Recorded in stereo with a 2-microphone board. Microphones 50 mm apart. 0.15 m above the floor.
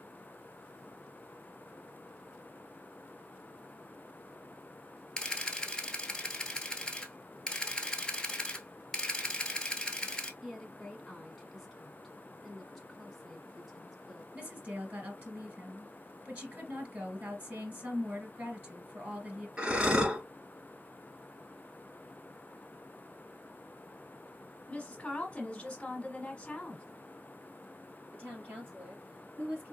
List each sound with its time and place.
5.2 s a camera shutter: 15° left (ahead or behind), 0.7 m
10.4 s a woman speaking: centre (ahead or behind), 1.3 m
14.3 s a woman speaking: 45° right (ahead or behind), 1.8 m
19.6 s breathing: 25° right (ahead or behind), 1.5 m
24.7 s a woman speaking: 25° left (ahead or behind), 1.2 m
28.1 s a woman speaking: 40° right (ahead or behind), 2.5 m